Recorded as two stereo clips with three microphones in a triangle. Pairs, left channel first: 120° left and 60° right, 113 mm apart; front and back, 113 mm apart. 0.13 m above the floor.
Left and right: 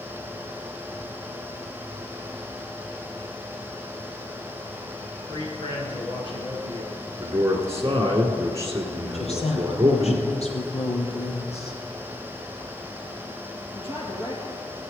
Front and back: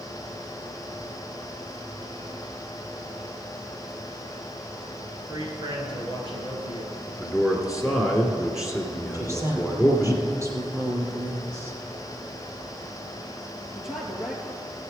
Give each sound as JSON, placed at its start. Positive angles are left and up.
{"t": 5.3, "sound": "a man speaking", "azimuth_deg": 150, "distance_m": 2.5}
{"t": 7.2, "sound": "a man speaking", "azimuth_deg": -100, "distance_m": 1.7}
{"t": 9.1, "sound": "a woman speaking", "azimuth_deg": 115, "distance_m": 3.0}
{"t": 13.8, "sound": "a man speaking", "azimuth_deg": 95, "distance_m": 3.0}